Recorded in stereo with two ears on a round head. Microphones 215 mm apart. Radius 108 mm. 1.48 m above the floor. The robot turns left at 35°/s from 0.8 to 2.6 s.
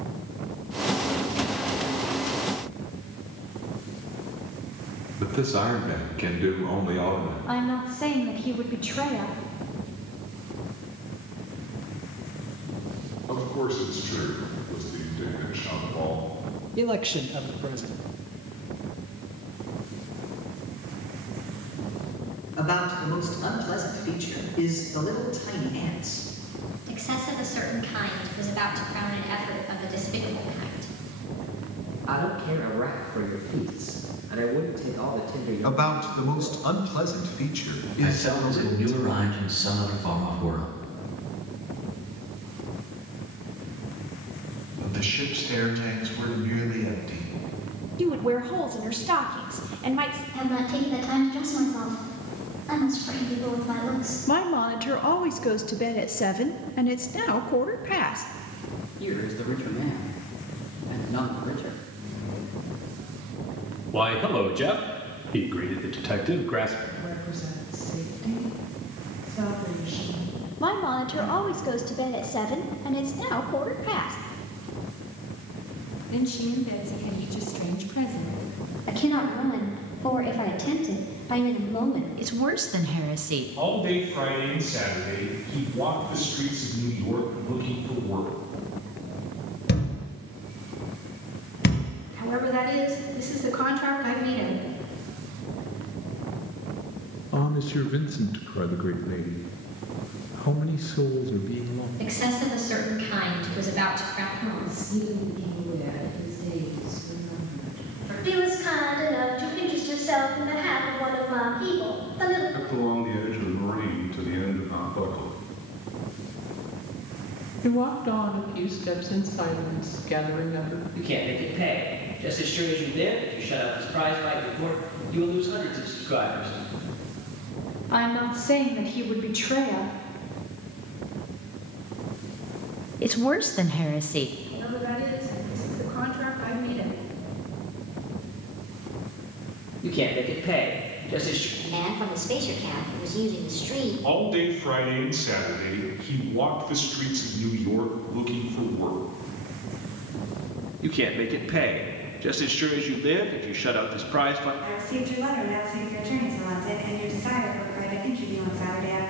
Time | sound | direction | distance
5.2 | a man speaking | 25° right (ahead or behind) | 2.5 m
7.5 | a woman speaking | 5° left (ahead or behind) | 1.1 m
13.3 | a man speaking | 25° left (ahead or behind) | 4 m
16.8 | a man speaking | 20° right (ahead or behind) | 0.8 m
22.6 | a man speaking | 35° left (ahead or behind) | 3 m
26.9 | a woman speaking | 75° right (ahead or behind) | 3 m
32.1 | a man speaking | 75° right (ahead or behind) | 1.3 m
35.6 | a man speaking | 75° left (ahead or behind) | 1.1 m
38.0 | a man speaking | 85° right | 5 m
44.8 | a man speaking | 80° right | 3.5 m
48.0 | a woman speaking | 20° right (ahead or behind) | 1.1 m
50.3 | a woman speaking | 10° right (ahead or behind) | 5 m
54.3 | a woman speaking | 35° left (ahead or behind) | 0.6 m
59.0 | a man speaking | 25° left (ahead or behind) | 2.5 m
63.9 | a man speaking | centre (ahead or behind) | 2.5 m
66.9 | a woman speaking | 15° right (ahead or behind) | 4 m
70.6 | a woman speaking | 20° left (ahead or behind) | 1.0 m
76.1 | a woman speaking | 60° left (ahead or behind) | 1.4 m
78.9 | a woman speaking | 20° left (ahead or behind) | 2 m
82.2 | a woman speaking | 65° right (ahead or behind) | 0.7 m
83.6 | a man speaking | 15° right (ahead or behind) | 6 m
89.7 | a thud | 45° left (ahead or behind) | 1.0 m
92.1 | a woman speaking | 80° right | 3 m
97.3 | a man speaking | 50° left (ahead or behind) | 0.9 m
102.0 | a woman speaking | 40° right (ahead or behind) | 4.5 m
104.4 | a woman speaking | 45° right (ahead or behind) | 4 m
108.2 | a woman speaking | 10° right (ahead or behind) | 5.5 m
112.5 | a man speaking | 50° left (ahead or behind) | 3 m
117.6 | a woman speaking | 40° left (ahead or behind) | 1.8 m
120.9 | a man speaking | 40° right (ahead or behind) | 4 m
127.9 | a woman speaking | 40° left (ahead or behind) | 1.7 m
133.0 | a woman speaking | 5° left (ahead or behind) | 0.6 m
134.4 | a woman speaking | 55° right (ahead or behind) | 5 m
139.8 | a man speaking | 20° left (ahead or behind) | 1.6 m
141.6 | a woman speaking | 25° right (ahead or behind) | 2.5 m
144.0 | a man speaking | 85° right | 2.5 m
150.8 | a man speaking | 50° right (ahead or behind) | 1.3 m
154.6 | a woman speaking | 40° right (ahead or behind) | 6 m